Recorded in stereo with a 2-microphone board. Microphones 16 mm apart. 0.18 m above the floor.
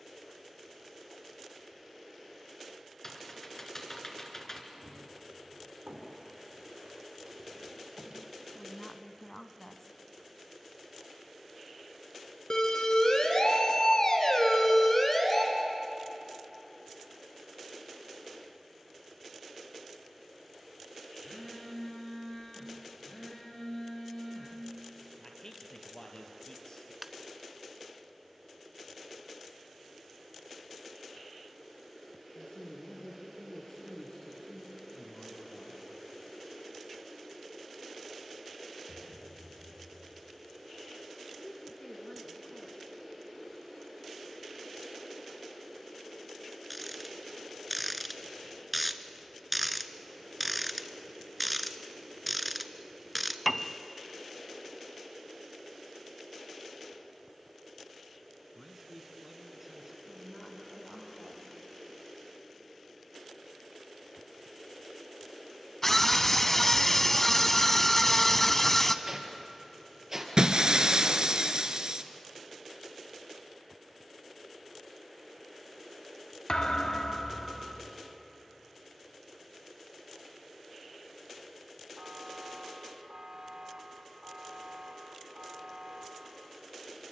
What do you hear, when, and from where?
3.0 s typing on a keyboard: 35° left (ahead or behind), 3 m
4.7 s running footsteps: 75° right (ahead or behind), 7.5 m; by 8.2 s 55° right (ahead or behind), 5 m
8.5 s a woman speaking: 25° left (ahead or behind), 1.1 m
12.5 s a siren: 50° left (ahead or behind), 3 m; by 15.4 s 10° left (ahead or behind), 3 m
21.2 s a phone buzzing: 70° left (ahead or behind), 4.5 m
25.2 s a man speaking: 50° left (ahead or behind), 3 m
27.0 s a ringtone: 20° right (ahead or behind), 0.8 m
32.4 s a man speaking: 55° left (ahead or behind), 4 m
38.9 s a thud: 75° left (ahead or behind), 3 m
41.4 s a woman speaking: 50° left (ahead or behind), 2.5 m
46.7 s a rattle: 5° left (ahead or behind), 0.9 m
53.5 s a piano: 10° left (ahead or behind), 0.6 m
58.5 s a man speaking: 20° right (ahead or behind), 2 m
60.0 s a woman speaking: 80° left, 6 m
65.8 s a scream: 20° left (ahead or behind), 1.0 m
69.0 s a whoosh: 20° right (ahead or behind), 2.5 m
70.4 s breaking glass: 45° right (ahead or behind), 1.2 m
76.5 s a thud: 70° left (ahead or behind), 2 m
82.0 s a buzzer: 55° right (ahead or behind), 4 m